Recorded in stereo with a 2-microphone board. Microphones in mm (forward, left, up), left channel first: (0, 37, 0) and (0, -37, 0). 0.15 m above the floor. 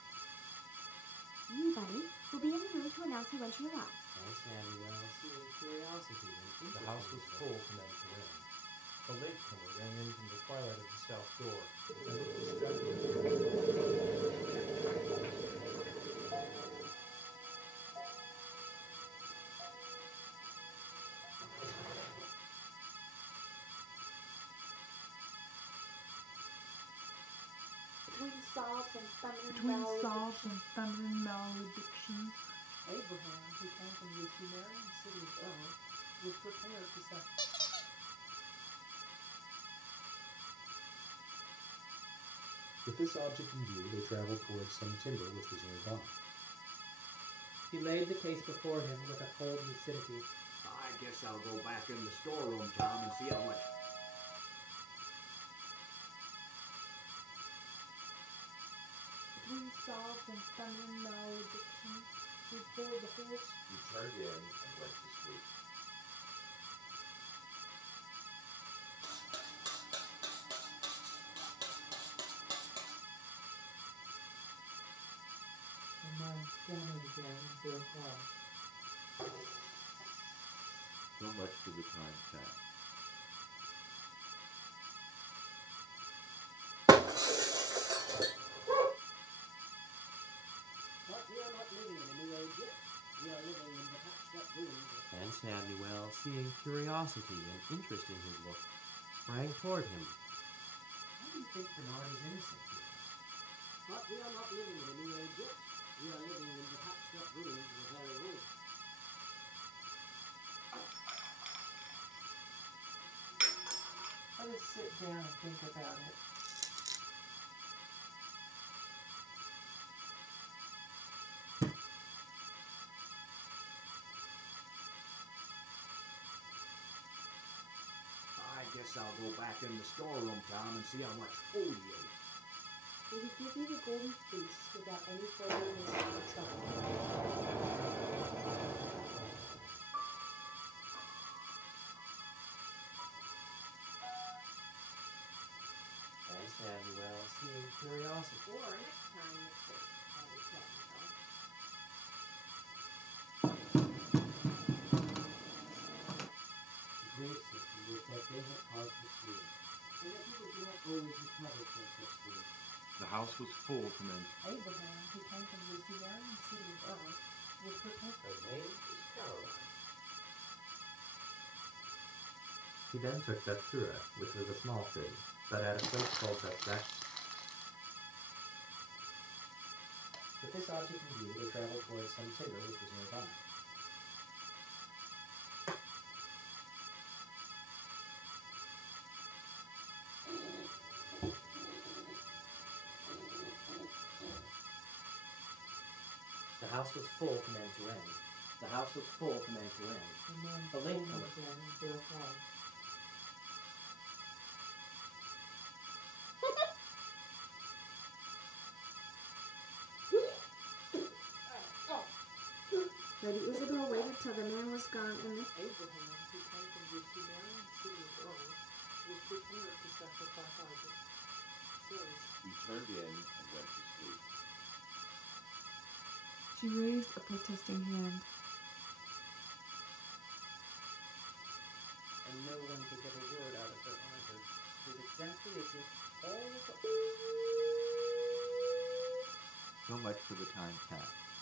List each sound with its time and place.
1.5 s a woman speaking: 30° left (ahead or behind), 1.6 m
4.2 s a man speaking: 55° right (ahead or behind), 3.5 m
6.7 s a man speaking: 55° right (ahead or behind), 3.5 m
11.9 s boiling: 50° right (ahead or behind), 8.5 m
16.3 s a bell: 60° right (ahead or behind), 6.5 m
21.4 s a drawer: 60° right (ahead or behind), 7.5 m
28.1 s a woman speaking: 70° right (ahead or behind), 6.5 m
29.5 s a woman speaking: 35° left (ahead or behind), 1.2 m
32.9 s a woman speaking: 65° right (ahead or behind), 6.5 m
37.4 s a squeak: 75° left (ahead or behind), 0.6 m
42.9 s a man speaking: 60° right (ahead or behind), 3.5 m
47.7 s a man speaking: 35° right (ahead or behind), 2.5 m
50.6 s a man speaking: 5° left (ahead or behind), 2 m
52.8 s a doorbell: 30° right (ahead or behind), 1.8 m
59.4 s a woman speaking: 60° right (ahead or behind), 3.5 m
63.7 s a man speaking: 55° right (ahead or behind), 6 m
69.0 s cutlery clinking: 65° right (ahead or behind), 3 m
76.0 s a woman speaking: 35° right (ahead or behind), 3.5 m
79.2 s a running tap: 20° right (ahead or behind), 6 m
81.2 s a man speaking: centre (ahead or behind), 3 m
86.9 s breaking glass: 60° right (ahead or behind), 1.9 m
91.1 s a man speaking: 5° left (ahead or behind), 3.5 m
95.1 s a man speaking: 30° right (ahead or behind), 1.3 m
101.2 s a man speaking: 25° right (ahead or behind), 6.5 m
103.9 s a man speaking: 15° right (ahead or behind), 5 m
110.7 s a doorbell: 15° right (ahead or behind), 5 m
114.4 s a woman speaking: 30° right (ahead or behind), 9.5 m
116.3 s crushing: 55° right (ahead or behind), 0.8 m
121.6 s a thud: 45° right (ahead or behind), 2 m
128.4 s a man speaking: 60° right (ahead or behind), 3 m
133.1 s a woman speaking: 60° right (ahead or behind), 4 m
135.5 s a sliding door: 30° right (ahead or behind), 1.9 m
139.9 s a piano: 45° right (ahead or behind), 7.5 m
146.3 s a man speaking: 55° right (ahead or behind), 7.5 m
148.5 s a woman speaking: 55° right (ahead or behind), 6 m
153.4 s knocking: centre (ahead or behind), 0.9 m
157.0 s a man speaking: 70° right (ahead or behind), 6.5 m
163.0 s a man speaking: 20° left (ahead or behind), 1.3 m
164.4 s a woman speaking: 70° right (ahead or behind), 5 m
168.2 s a man speaking: 30° right (ahead or behind), 6 m
172.9 s a man speaking: 35° right (ahead or behind), 2 m
175.8 s crumpling: 10° left (ahead or behind), 2 m
180.4 s a man speaking: 50° right (ahead or behind), 6 m
185.7 s chopping: 55° right (ahead or behind), 7.5 m
190.2 s a squeak: 25° right (ahead or behind), 8 m
196.6 s a man speaking: 45° right (ahead or behind), 3.5 m
198.6 s a man speaking: 15° left (ahead or behind), 3.5 m
200.3 s a woman speaking: 35° right (ahead or behind), 4 m
206.4 s a giggle: 85° left, 1.3 m
210.1 s a shout: 40° left (ahead or behind), 3.5 m
213.2 s a woman speaking: 50° left (ahead or behind), 2.5 m
215.6 s a woman speaking: 25° right (ahead or behind), 4.5 m
222.4 s a man speaking: 25° right (ahead or behind), 3 m
226.6 s a woman speaking: 35° left (ahead or behind), 1.3 m
232.2 s a woman speaking: 5° right (ahead or behind), 3 m
236.8 s an alarm: 20° right (ahead or behind), 6 m
239.9 s a man speaking: 20° left (ahead or behind), 1.2 m